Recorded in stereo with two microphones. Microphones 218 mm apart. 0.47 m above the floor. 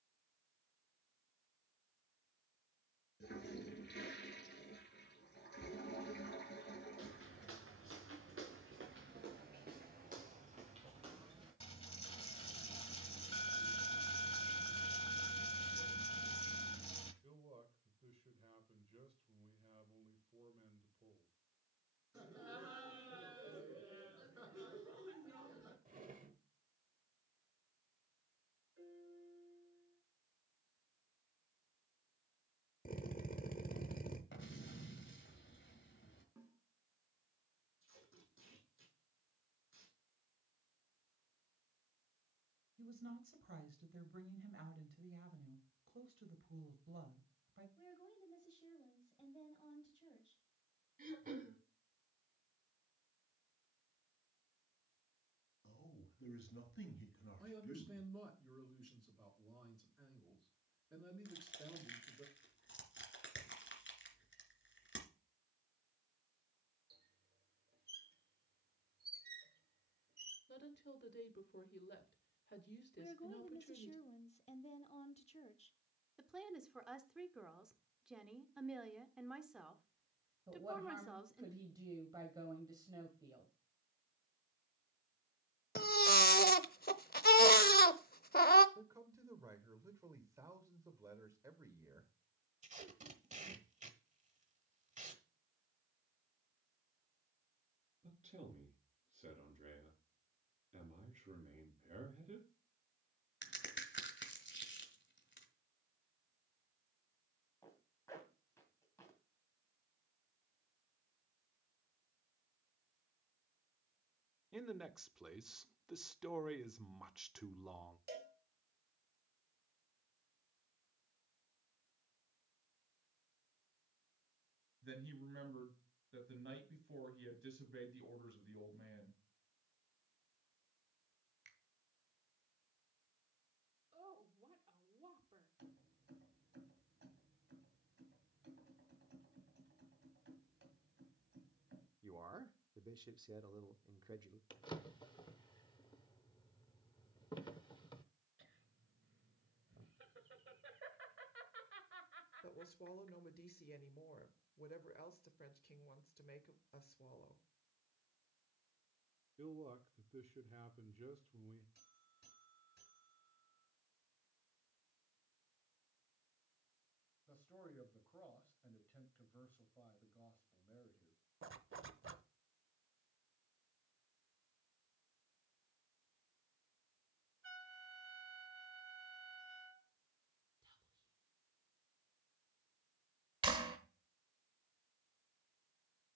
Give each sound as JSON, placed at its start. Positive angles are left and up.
{"t": 3.2, "sound": "a toilet flushing", "side_deg": 55, "distance_m": 1.9}
{"t": 7.0, "sound": "footsteps", "side_deg": -75, "distance_m": 3.5}
{"t": 11.6, "sound": "a dropped coin", "side_deg": 25, "distance_m": 0.9}
{"t": 17.2, "sound": "a man speaking", "side_deg": -30, "distance_m": 2.0}
{"t": 22.1, "sound": "laughter", "side_deg": -10, "distance_m": 5.5}
{"t": 25.9, "sound": "a drawer", "side_deg": -40, "distance_m": 1.1}
{"t": 28.8, "sound": "a piano", "side_deg": -80, "distance_m": 5.5}
{"t": 32.9, "sound": "a drill", "side_deg": 40, "distance_m": 1.2}
{"t": 34.3, "sound": "an explosion", "side_deg": 60, "distance_m": 1.8}
{"t": 36.4, "sound": "a snare drum", "side_deg": -10, "distance_m": 3.0}
{"t": 37.8, "sound": "tape being pulled", "side_deg": -75, "distance_m": 3.5}
{"t": 42.8, "sound": "a woman speaking", "side_deg": -65, "distance_m": 2.5}
{"t": 47.8, "sound": "a woman speaking", "side_deg": 20, "distance_m": 2.5}
{"t": 51.0, "sound": "throat clearing", "side_deg": -40, "distance_m": 2.5}
{"t": 55.6, "sound": "a man speaking", "side_deg": 65, "distance_m": 3.0}
{"t": 57.4, "sound": "a man speaking", "side_deg": -20, "distance_m": 5.5}
{"t": 61.2, "sound": "crushing", "side_deg": 60, "distance_m": 2.0}
{"t": 66.9, "sound": "a squeak", "side_deg": -50, "distance_m": 1.2}
{"t": 70.5, "sound": "a woman speaking", "side_deg": 55, "distance_m": 1.6}
{"t": 73.0, "sound": "a woman speaking", "side_deg": 30, "distance_m": 1.0}
{"t": 76.2, "sound": "a woman speaking", "side_deg": -5, "distance_m": 1.1}
{"t": 80.5, "sound": "a woman speaking", "side_deg": -20, "distance_m": 2.0}
{"t": 85.8, "sound": "a baby crying", "side_deg": 45, "distance_m": 0.5}
{"t": 88.8, "sound": "a man speaking", "side_deg": -15, "distance_m": 1.7}
{"t": 92.6, "sound": "tape being pulled", "side_deg": -35, "distance_m": 1.2}
{"t": 98.0, "sound": "a man speaking", "side_deg": -35, "distance_m": 5.5}
{"t": 103.4, "sound": "a crack", "side_deg": 55, "distance_m": 1.5}
{"t": 107.6, "sound": "a zipper", "side_deg": 15, "distance_m": 2.5}
{"t": 114.5, "sound": "a man speaking", "side_deg": 0, "distance_m": 0.7}
{"t": 118.1, "sound": "a cowbell", "side_deg": -50, "distance_m": 1.9}
{"t": 124.8, "sound": "a man speaking", "side_deg": -60, "distance_m": 3.0}
{"t": 131.4, "sound": "a finger snap", "side_deg": -50, "distance_m": 1.7}
{"t": 133.9, "sound": "a woman speaking", "side_deg": -25, "distance_m": 1.5}
{"t": 135.6, "sound": "keys jangling", "side_deg": -60, "distance_m": 2.5}
{"t": 142.0, "sound": "a man speaking", "side_deg": -20, "distance_m": 0.7}
{"t": 144.5, "sound": "a drawer", "side_deg": 20, "distance_m": 0.7}
{"t": 148.4, "sound": "laughter", "side_deg": -65, "distance_m": 1.7}
{"t": 152.4, "sound": "a woman speaking", "side_deg": 45, "distance_m": 1.2}
{"t": 159.4, "sound": "a man speaking", "side_deg": -30, "distance_m": 0.8}
{"t": 161.8, "sound": "a buzzer", "side_deg": -50, "distance_m": 5.5}
{"t": 167.3, "sound": "a man speaking", "side_deg": 10, "distance_m": 2.5}
{"t": 171.4, "sound": "a zipper", "side_deg": -70, "distance_m": 0.6}
{"t": 177.4, "sound": "a trumpet", "side_deg": -70, "distance_m": 6.0}
{"t": 180.6, "sound": "whispering", "side_deg": -20, "distance_m": 1.6}
{"t": 183.4, "sound": "a clap", "side_deg": -25, "distance_m": 1.9}